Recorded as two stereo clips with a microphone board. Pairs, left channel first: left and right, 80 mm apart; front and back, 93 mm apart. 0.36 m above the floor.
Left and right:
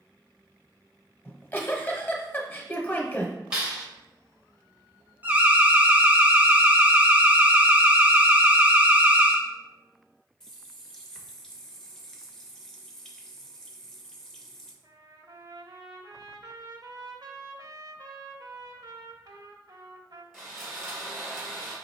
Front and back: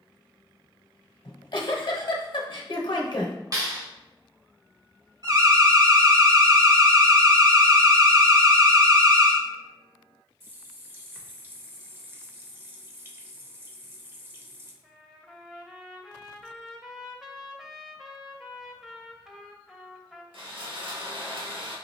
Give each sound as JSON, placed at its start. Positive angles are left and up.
{"t": 1.2, "sound": "a giggle", "azimuth_deg": 25, "distance_m": 0.8}
{"t": 3.5, "sound": "a clap", "azimuth_deg": -165, "distance_m": 1.5}
{"t": 5.2, "sound": "an alarm", "azimuth_deg": -150, "distance_m": 0.7}
{"t": 10.4, "sound": "a running tap", "azimuth_deg": 160, "distance_m": 0.7}
{"t": 14.8, "sound": "a trumpet", "azimuth_deg": -90, "distance_m": 0.7}
{"t": 20.3, "sound": "sawing", "azimuth_deg": 175, "distance_m": 2.0}